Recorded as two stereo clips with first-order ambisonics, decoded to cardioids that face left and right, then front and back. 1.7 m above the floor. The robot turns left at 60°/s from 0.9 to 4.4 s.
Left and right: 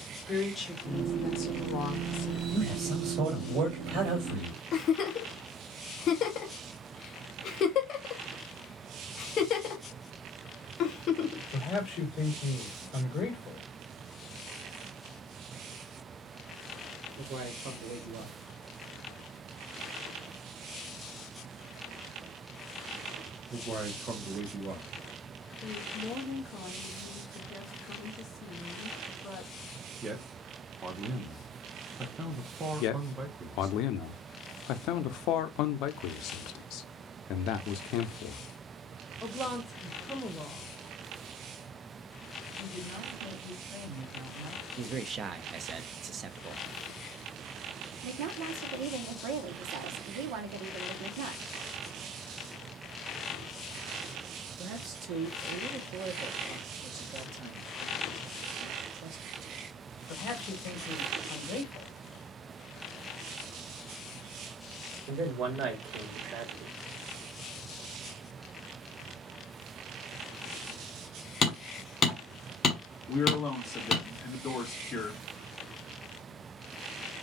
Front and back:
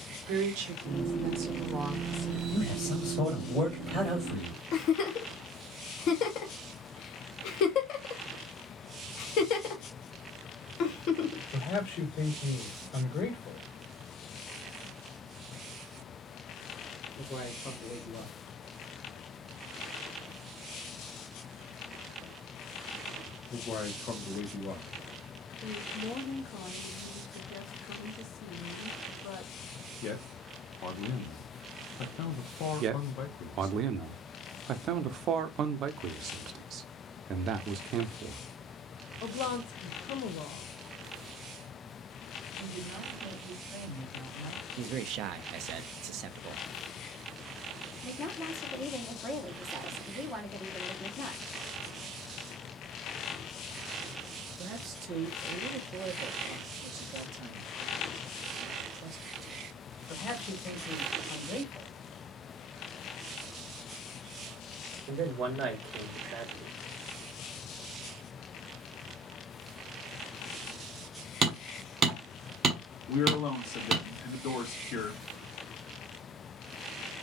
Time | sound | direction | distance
0.2 | a woman speaking | 165° left | 1.2 m
2.5 | a man speaking | 5° right | 2.5 m
4.7 | a giggle | 40° left | 0.9 m
11.5 | a man speaking | 30° left | 2 m
17.2 | a man speaking | 60° right | 1.3 m
23.5 | a man speaking | 45° right | 0.8 m
25.6 | a woman speaking | 25° left | 0.9 m
30.0 | a man speaking | 25° right | 0.8 m
32.8 | a man speaking | 125° left | 0.5 m
39.2 | a woman speaking | straight ahead | 1.0 m
42.6 | a woman speaking | 115° right | 3 m
44.8 | a man speaking | 150° right | 0.6 m
48.0 | a woman speaking | 80° right | 1.2 m
54.6 | a man speaking | 130° right | 1.2 m
60.1 | a man speaking | 50° left | 1.8 m
65.1 | a man speaking | 135° right | 2.0 m
71.4 | hammering | 135° left | 1.5 m
73.1 | a man speaking | 20° left | 1.9 m